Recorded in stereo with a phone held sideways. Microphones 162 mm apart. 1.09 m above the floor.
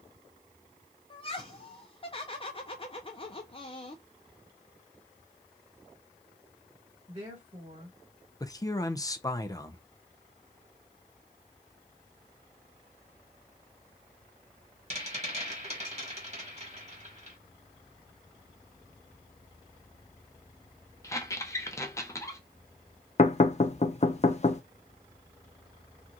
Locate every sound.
1.1 s laughter: 35° left (ahead or behind), 0.6 m
7.1 s a woman speaking: 45° right (ahead or behind), 1.4 m
8.4 s a man speaking: 20° left (ahead or behind), 0.5 m
14.9 s a rattle: 45° right (ahead or behind), 1.4 m
21.0 s a squeak: 20° left (ahead or behind), 0.6 m
23.2 s knocking: 45° left (ahead or behind), 0.5 m